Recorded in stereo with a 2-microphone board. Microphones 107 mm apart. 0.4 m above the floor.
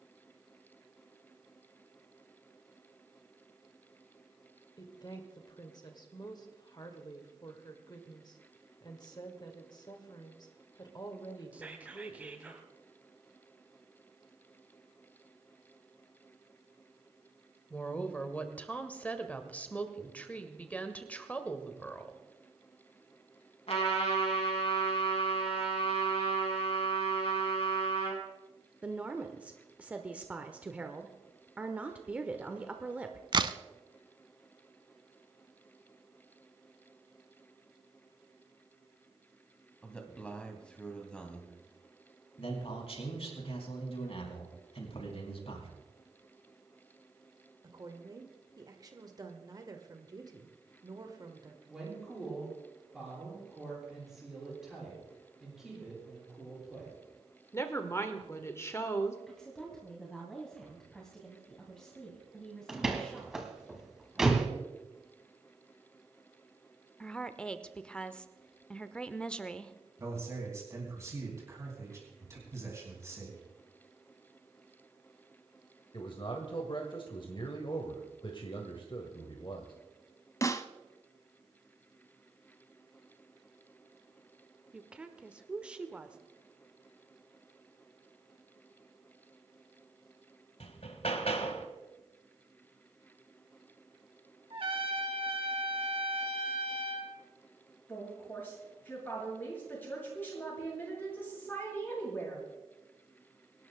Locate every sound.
4.8 s a woman speaking: 40° left (ahead or behind), 1.7 m
11.5 s whispering: 15° right (ahead or behind), 2 m
17.7 s a woman speaking: 15° left (ahead or behind), 1.4 m
23.7 s a trumpet: 65° left (ahead or behind), 3.5 m
28.8 s a woman speaking: 15° right (ahead or behind), 1.0 m
33.3 s a crack: 45° right (ahead or behind), 0.6 m
39.8 s a man speaking: 10° left (ahead or behind), 2.5 m
42.4 s a man speaking: 60° left (ahead or behind), 4 m
47.6 s a woman speaking: 35° right (ahead or behind), 1.5 m
51.6 s a woman speaking: 5° right (ahead or behind), 9.5 m
57.5 s a woman speaking: 25° left (ahead or behind), 1.4 m
59.3 s a woman speaking: 5° left (ahead or behind), 2.5 m
62.7 s a door slam: 5° right (ahead or behind), 1.8 m
67.0 s a woman speaking: 10° left (ahead or behind), 0.7 m
70.0 s a man speaking: 25° right (ahead or behind), 4 m
75.9 s a man speaking: 50° left (ahead or behind), 1.7 m
80.4 s a snare drum: 30° left (ahead or behind), 0.7 m
84.7 s a woman speaking: 10° right (ahead or behind), 1.1 m
90.6 s hammering: 70° left (ahead or behind), 1.5 m
94.5 s a trumpet: 55° right (ahead or behind), 2.5 m
97.9 s a woman speaking: 20° left (ahead or behind), 6.5 m